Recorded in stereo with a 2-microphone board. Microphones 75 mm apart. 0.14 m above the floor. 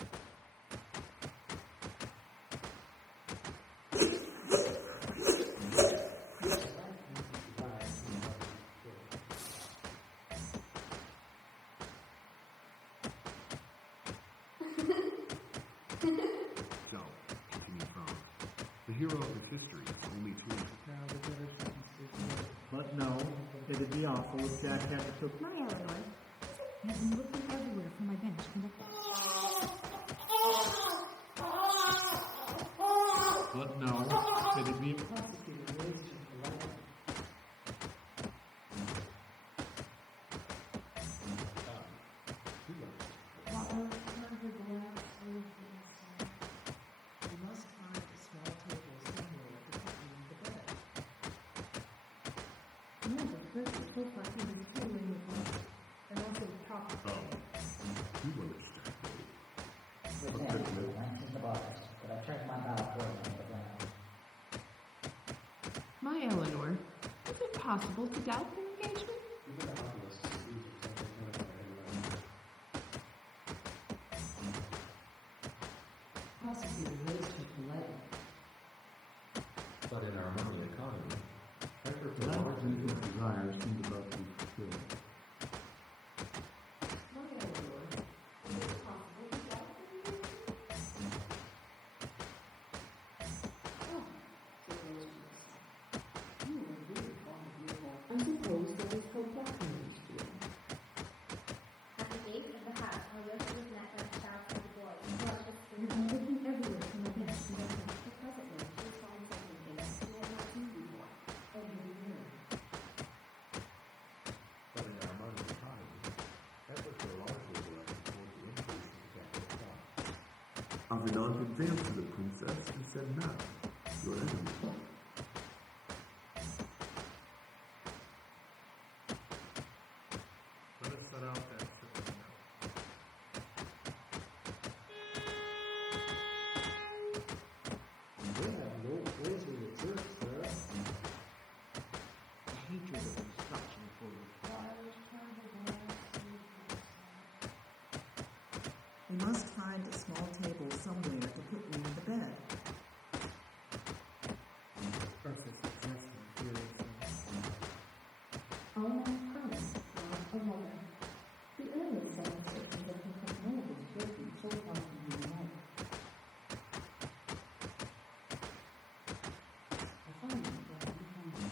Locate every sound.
4.0 s a whoosh: 30° right (ahead or behind), 1.2 m
6.7 s a man speaking: 25° right (ahead or behind), 7.5 m
9.3 s tearing paper: centre (ahead or behind), 6.5 m
14.6 s a giggle: 65° left (ahead or behind), 6.5 m
16.9 s a man speaking: 20° right (ahead or behind), 1.0 m
20.9 s a man speaking: 15° right (ahead or behind), 2 m
22.7 s a man speaking: 30° right (ahead or behind), 1.3 m
25.4 s a woman speaking: 30° left (ahead or behind), 1.3 m
26.8 s a woman speaking: centre (ahead or behind), 1.1 m
28.8 s a baby crying: 15° left (ahead or behind), 3.5 m
33.5 s a man speaking: 10° right (ahead or behind), 1.3 m
35.0 s a woman speaking: 25° right (ahead or behind), 7 m
41.7 s a man speaking: 65° left (ahead or behind), 3 m
43.5 s a woman speaking: 25° left (ahead or behind), 4.5 m
47.3 s a woman speaking: 50° left (ahead or behind), 2.5 m
53.0 s a woman speaking: 15° left (ahead or behind), 2.5 m
54.4 s a woman speaking: 25° right (ahead or behind), 2.5 m
57.0 s a man speaking: 35° left (ahead or behind), 1.9 m
60.2 s a man speaking: 25° right (ahead or behind), 7 m
66.0 s a woman speaking: 10° left (ahead or behind), 1.1 m
69.5 s a man speaking: 60° left (ahead or behind), 5 m
76.4 s a woman speaking: 5° right (ahead or behind), 6 m
79.9 s a man speaking: 60° left (ahead or behind), 3.5 m
82.2 s a man speaking: 20° left (ahead or behind), 1.8 m
87.1 s a woman speaking: 70° left (ahead or behind), 10 m
93.9 s a woman speaking: 60° left (ahead or behind), 5.5 m
98.1 s a woman speaking: 60° right (ahead or behind), 2 m
102.0 s a woman speaking: 70° left (ahead or behind), 6 m
105.8 s a woman speaking: centre (ahead or behind), 2 m
108.0 s a woman speaking: 10° right (ahead or behind), 7.5 m
114.7 s a man speaking: 40° left (ahead or behind), 3.5 m
120.9 s a man speaking: 30° right (ahead or behind), 1.6 m
124.6 s a snare drum: 70° left (ahead or behind), 5 m
130.8 s a man speaking: 30° right (ahead or behind), 1.7 m
134.9 s a violin: 15° left (ahead or behind), 3.5 m
138.3 s a man speaking: 60° right (ahead or behind), 2.5 m
142.5 s a woman speaking: 10° right (ahead or behind), 1.5 m
144.4 s a woman speaking: 70° right (ahead or behind), 3.5 m
149.1 s a woman speaking: 35° right (ahead or behind), 1.4 m
155.2 s a man speaking: 30° left (ahead or behind), 2.5 m
158.8 s a woman speaking: 20° left (ahead or behind), 5.5 m
163.4 s a woman speaking: 40° right (ahead or behind), 6.5 m
170.1 s a woman speaking: centre (ahead or behind), 4.5 m